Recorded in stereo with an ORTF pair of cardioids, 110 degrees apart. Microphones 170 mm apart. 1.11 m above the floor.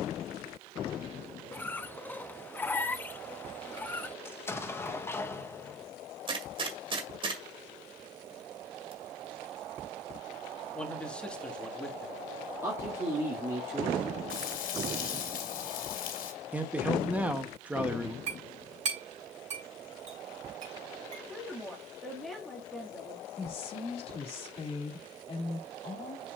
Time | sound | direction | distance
1.5 | a squeak | 10° left | 0.8 m
4.2 | an explosion | 15° left | 1.1 m
6.3 | a gunshot | 35° right | 1.9 m
10.8 | a man speaking | 5° left | 1.8 m
12.6 | a man speaking | 15° right | 2.5 m
14.3 | frying | 60° left | 1.9 m
16.5 | a man speaking | 10° right | 1.1 m
18.3 | a clink | 45° right | 5.5 m
21.3 | a woman speaking | straight ahead | 2 m
23.4 | a woman speaking | 35° left | 3 m